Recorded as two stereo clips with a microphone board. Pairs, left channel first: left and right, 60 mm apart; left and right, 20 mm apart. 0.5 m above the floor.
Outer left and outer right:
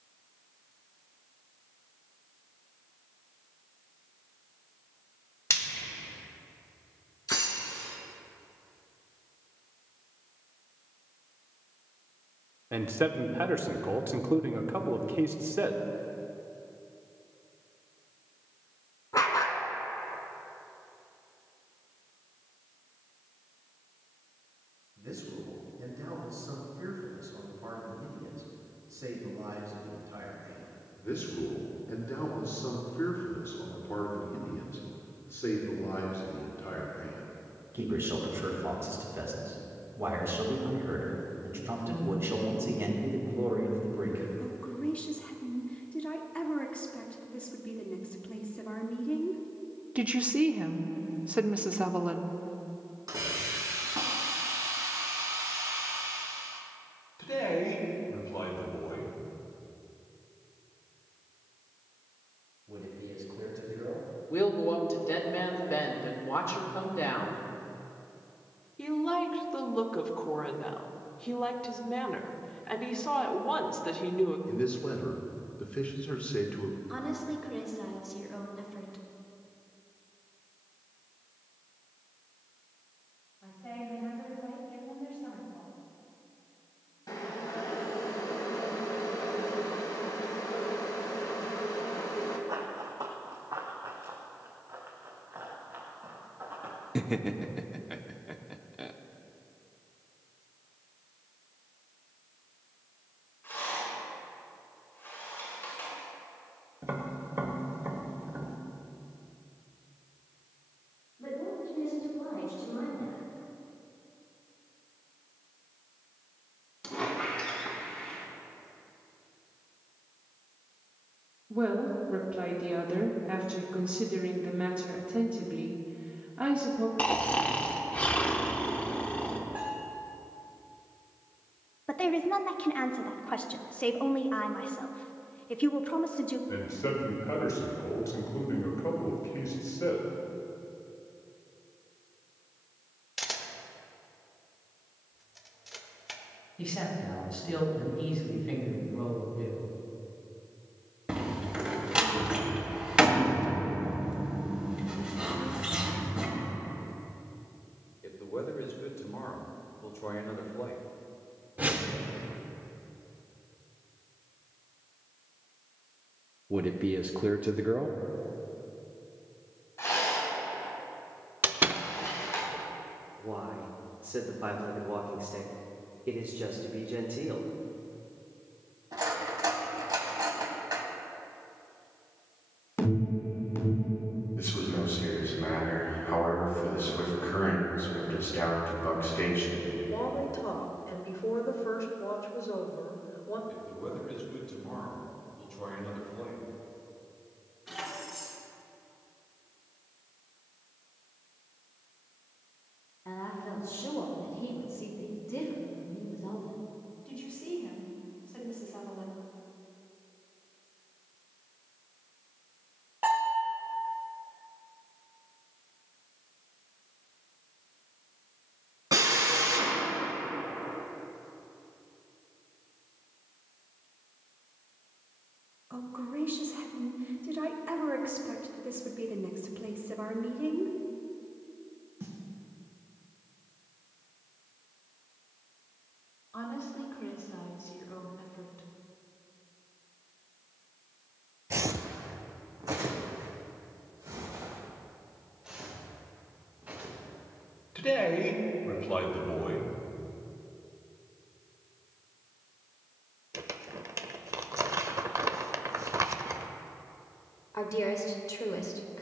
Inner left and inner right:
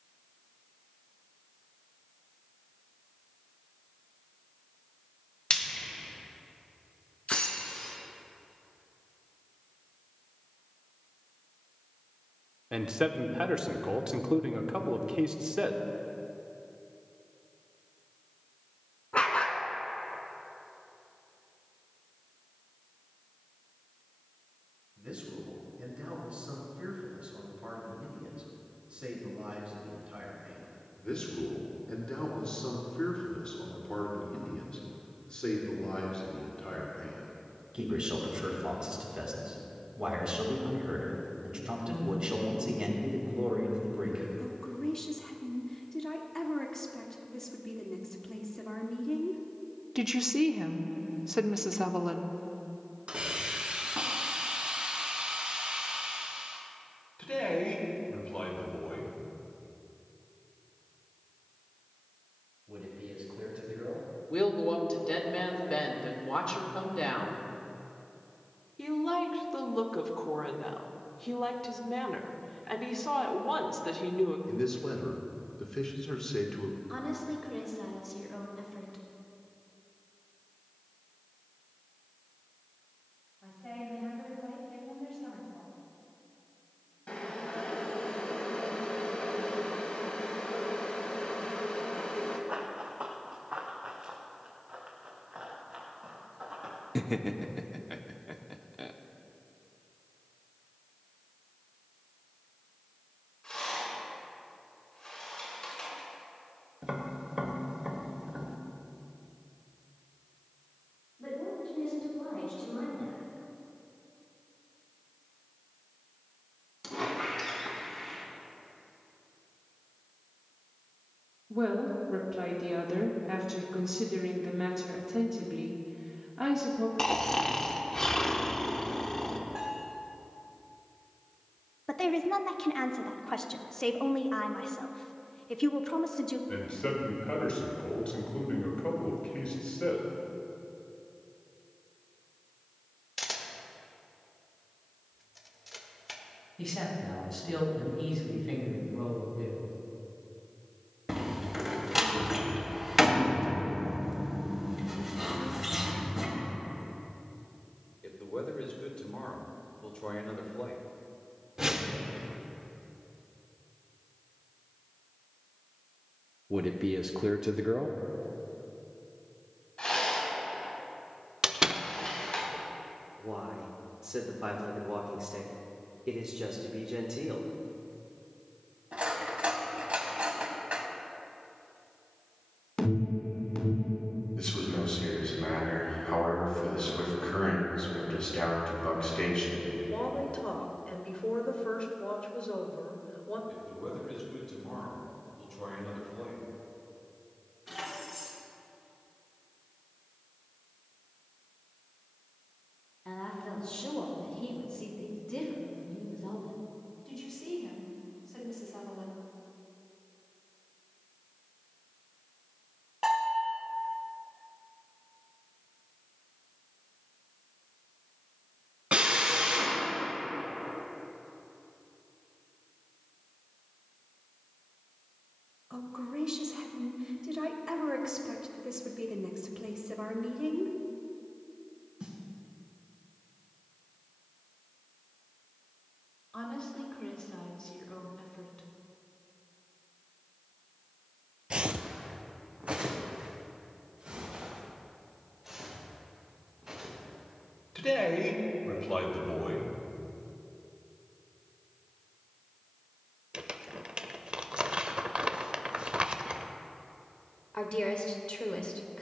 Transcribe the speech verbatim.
and seven Patterson Colts, including a couple of cased set. This rule, and doubtless some fearfulness on the part of the Indians, saved the lives of the entire band. Keepers shall prefer foxes to pheasants, wires shall be unheard of, and Strumpton Wood shall once again be the glory of the brig. Oh, gracious heaven, did I ever expect that this would be the next place of our meeting? "Did you see him?" said Missus Evelyn. "Today," replied the boy. Would it be as clear to the girl? We'll go up to Dead Man's Bend and watch her come down." He liked the look of Coronel, he liked his manner, and he saw at once that he knew. In this letter, the Fishes are said to have honestly criticized your own effort. I say Minerva quite give them their stomach full. But Worthington isn't obliged to mind that. "Well," replied the other, after considering the matter attentively, "I suppose—" But there is none that can answer that question, save only I myself. If you will promise to do— And seven Patterson Colts, including a couple of cased set. He sat down, still uneasily fingering the roll of bills. If the weather is good tomorrow, we'll try another flight. Would it be as clear to the girl? "Why," said the five-legged walking stick, "it is just to be genteel." This was no serious matter, however, for the swift current swept us down to Bug Station. While they talked, and before the first watch was over, one— If the weather is good tomorrow, we'll try another flight. And I felt sure that he would see things differently when he was older. "Did you see him?" said Missus Evelyn. Oh, gracious heaven, did I ever expect that this would be the next place of our meeting? Honestly criticize your own effort. "Today," replied the boy. Our dearest, truest,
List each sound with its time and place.
5.5 s frying: 50° left (ahead or behind), 1.6 m
7.3 s breaking glass: 80° left, 2.5 m
12.7 s a man speaking: 40° right (ahead or behind), 0.9 m
19.1 s a dog barking: 70° left (ahead or behind), 1.3 m
25.0 s a man speaking: 70° right (ahead or behind), 5 m
31.0 s a man speaking: 50° left (ahead or behind), 1.8 m
37.7 s a man speaking: 45° right (ahead or behind), 3 m
44.4 s a woman speaking: 20° left (ahead or behind), 1.3 m
50.0 s a woman speaking: 25° right (ahead or behind), 0.7 m
53.1 s a hiss: 75° right (ahead or behind), 3.5 m
57.2 s a man speaking: 70° left (ahead or behind), 2.5 m
62.7 s a man speaking: 80° right, 5 m
64.3 s a woman speaking: 45° left (ahead or behind), 1.5 m
68.8 s a woman speaking: 15° left (ahead or behind), 1.1 m
74.5 s a man speaking: 20° left (ahead or behind), 1.2 m
76.9 s a woman speaking: centre (ahead or behind), 2 m
83.4 s a woman speaking: 30° left (ahead or behind), 3 m
87.1 s boiling: 80° left, 1.6 m
92.5 s running footsteps: 65° right (ahead or behind), 2 m; by 96.7 s 30° right (ahead or behind), 6 m
97.0 s laughter: 10° right (ahead or behind), 0.7 m
103.4 s a rattle: 35° left (ahead or behind), 4.5 m
106.8 s tapping: 40° right (ahead or behind), 1.8 m
111.2 s a woman speaking: 60° left (ahead or behind), 5.5 m
116.8 s a squeak: 15° left (ahead or behind), 3 m
121.5 s a woman speaking: 25° right (ahead or behind), 1.2 m
127.0 s snoring: 25° left (ahead or behind), 1.0 m
129.6 s a bell: 25° right (ahead or behind), 5.5 m
131.9 s a woman speaking: 20° left (ahead or behind), 0.8 m
136.5 s a man speaking: 65° left (ahead or behind), 3 m
143.2 s a camera shutter: 5° right (ahead or behind), 1.4 m
146.6 s a man speaking: 15° left (ahead or behind), 5 m
151.1 s a door slam: 15° right (ahead or behind), 2 m
158.0 s a man speaking: 45° left (ahead or behind), 2 m
161.6 s a whoosh: 30° right (ahead or behind), 1.4 m
166.5 s a man speaking: 25° right (ahead or behind), 0.7 m
169.8 s a rattle: 50° left (ahead or behind), 4.5 m
171.4 s a door slam: 35° right (ahead or behind), 0.6 m
173.2 s a man speaking: 30° right (ahead or behind), 1.2 m
178.9 s cutlery clinking: 80° right, 1.7 m
182.8 s an alarm: 45° left (ahead or behind), 2.5 m
184.4 s a man speaking: 40° left (ahead or behind), 4 m
189.9 s a woman speaking: 60° left (ahead or behind), 1.7 m
193.5 s a man speaking: 10° left (ahead or behind), 4.5 m
197.7 s keys jangling: centre (ahead or behind), 5 m
203.1 s a woman speaking: 50° left (ahead or behind), 3 m
207.1 s a woman speaking: 20° left (ahead or behind), 5 m
213.0 s a bell: 35° right (ahead or behind), 4 m
218.9 s a drill: 70° right (ahead or behind), 5 m
225.7 s a woman speaking: 35° right (ahead or behind), 1.7 m
232.0 s a snare drum: 45° right (ahead or behind), 3 m
236.3 s a woman speaking: 45° left (ahead or behind), 2.5 m
241.5 s footsteps: 45° right (ahead or behind), 0.7 m; by 244.6 s 65° right (ahead or behind), 5 m
245.4 s footsteps: 15° right (ahead or behind), 4 m; by 247.2 s 35° right (ahead or behind), 4 m
247.8 s a man speaking: 20° left (ahead or behind), 2 m
253.3 s crumpling: 55° right (ahead or behind), 0.6 m
257.5 s a woman speaking: 60° left (ahead or behind), 1.6 m